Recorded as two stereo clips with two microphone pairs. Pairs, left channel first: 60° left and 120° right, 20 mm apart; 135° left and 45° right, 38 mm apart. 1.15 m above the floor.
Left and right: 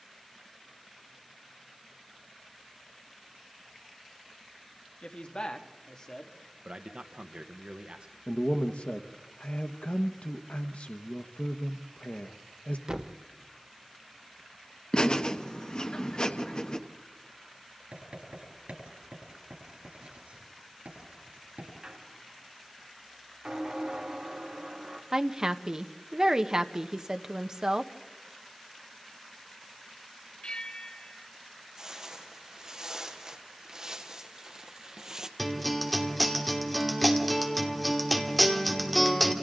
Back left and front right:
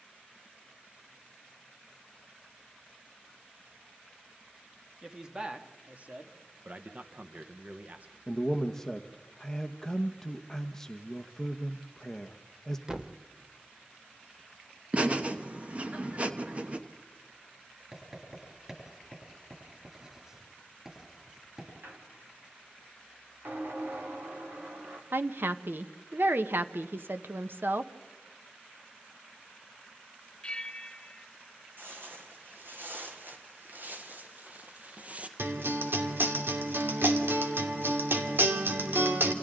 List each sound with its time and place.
5.0 s a man speaking: 30° left, 2 m; by 6.5 s 10° right, 2.5 m
6.7 s a man speaking: 90° right, 1.2 m
8.3 s a man speaking: 55° left, 1.0 m
12.9 s a thud: 110° right, 1.0 m
14.9 s laughter: 10° left, 1.1 m
17.9 s writing: 125° right, 9.5 m
21.8 s a squeak: 70° right, 2.5 m
25.1 s a woman speaking: 65° right, 1.1 m
30.4 s a bell: 65° left, 1.8 m
31.8 s footsteps: 65° right, 3.5 m; by 35.3 s 80° right, 1.5 m
35.4 s a guitar: 30° right, 2.5 m